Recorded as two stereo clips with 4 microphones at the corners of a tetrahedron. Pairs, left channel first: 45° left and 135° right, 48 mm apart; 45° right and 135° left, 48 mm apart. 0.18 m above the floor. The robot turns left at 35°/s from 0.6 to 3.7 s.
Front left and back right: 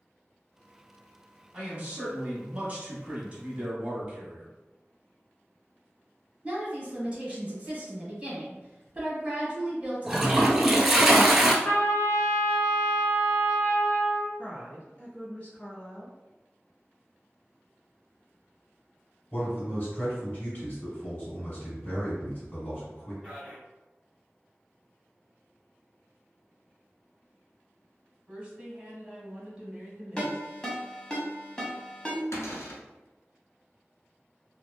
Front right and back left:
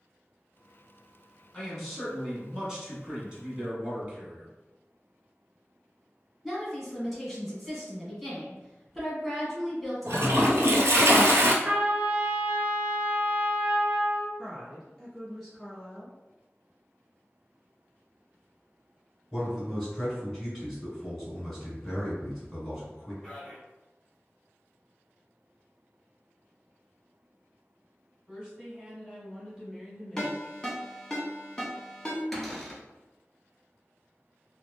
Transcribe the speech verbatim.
I am certainly much too pretty to be their water carrier. None of these limitations exist in the beginning, but are gradually built up. Pride, echoed Miss Carlyle. One of the most dreadful duties that falls almost invariably to the lot of quick. First they had that I wanted to marry the minister.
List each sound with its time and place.
1.5 s a man speaking: 115° right, 1.3 m; by 4.5 s 170° left, 1.3 m
6.4 s a woman speaking: 140° right, 1.3 m
10.1 s a toilet flushing: 140° left, 0.6 m
11.7 s a trumpet: 75° left, 0.7 m
14.4 s a woman speaking: 35° left, 1.3 m
19.3 s a man speaking: 40° left, 1.8 m
23.2 s a man speaking: 110° right, 1.7 m
28.3 s a woman speaking: straight behind, 1.3 m
30.2 s a ringtone: 5° left, 0.9 m
32.3 s a cupboard door: 40° left, 0.8 m